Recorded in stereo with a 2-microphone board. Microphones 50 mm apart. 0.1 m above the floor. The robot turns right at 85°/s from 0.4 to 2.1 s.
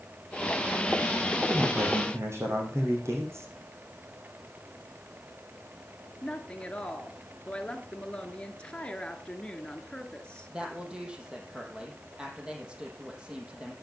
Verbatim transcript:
Kenapa punya suara very tense? Nothing at all, though I left them alone the entire afternoon on purpose. That will do, she said curtly, after they had stood for what seemed to them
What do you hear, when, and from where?
1.4 s a man speaking: 125° right, 6 m; by 3.5 s 65° right, 6 m
6.2 s a woman speaking: 20° left (ahead or behind), 1.8 m
10.5 s a woman speaking: 15° right (ahead or behind), 4 m